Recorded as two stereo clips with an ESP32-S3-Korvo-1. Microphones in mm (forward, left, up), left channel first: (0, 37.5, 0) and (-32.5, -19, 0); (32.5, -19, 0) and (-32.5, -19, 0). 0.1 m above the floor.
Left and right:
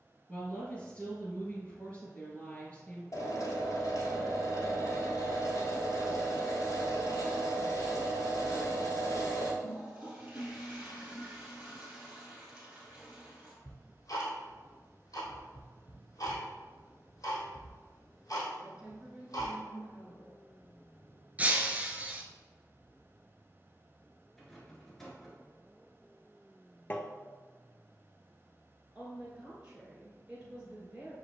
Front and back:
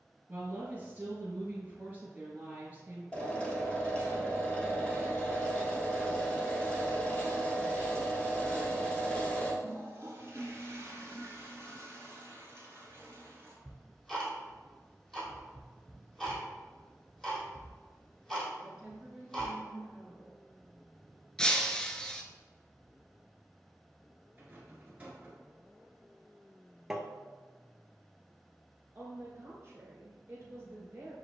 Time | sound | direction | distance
0.3 | a woman speaking | 125° left | 1.8 m
3.1 | a drill | 70° left | 1.3 m
9.6 | a toilet flushing | 175° left | 1.8 m
13.7 | ticking | 85° left | 1.5 m
18.6 | a woman speaking | 155° right | 1.3 m
21.4 | breaking glass | 75° right | 0.5 m
24.4 | a rattle | 145° left | 1.4 m
26.9 | tapping | 100° left | 0.5 m
28.9 | a woman speaking | straight behind | 1.9 m